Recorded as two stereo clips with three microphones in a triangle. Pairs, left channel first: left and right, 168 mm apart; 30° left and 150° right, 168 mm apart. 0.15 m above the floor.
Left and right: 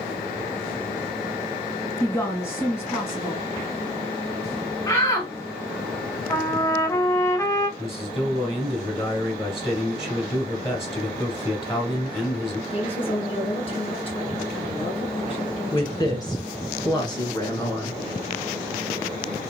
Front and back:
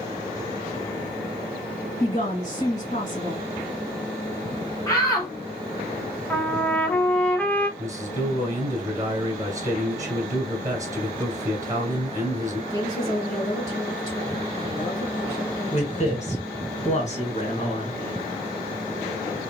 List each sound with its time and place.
2.0 s a woman speaking: 20° left, 1.7 m
4.9 s a shout: 50° left, 1.1 m
6.3 s a trumpet: 90° left, 0.6 m
7.8 s a man speaking: 150° left, 1.4 m
12.7 s a woman speaking: 75° left, 1.9 m
15.7 s a woman speaking: 35° left, 1.4 m